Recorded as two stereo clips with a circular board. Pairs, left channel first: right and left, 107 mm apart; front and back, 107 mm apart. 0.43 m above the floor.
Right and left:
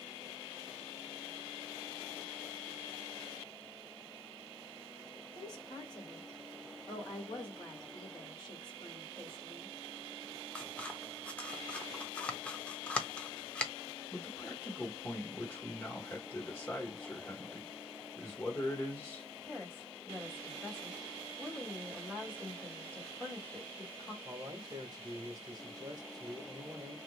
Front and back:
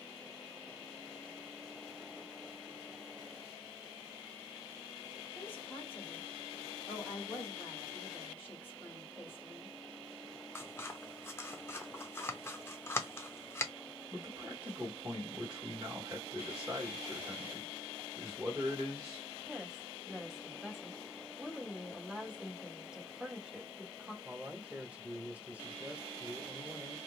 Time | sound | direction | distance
5.3 | a woman speaking | 65° right | 2.0 m
10.6 | scissors | 30° right | 0.6 m
14.1 | a man speaking | 120° right | 1.2 m
19.4 | a woman speaking | 115° right | 1.4 m
24.2 | a man speaking | 110° left | 1.3 m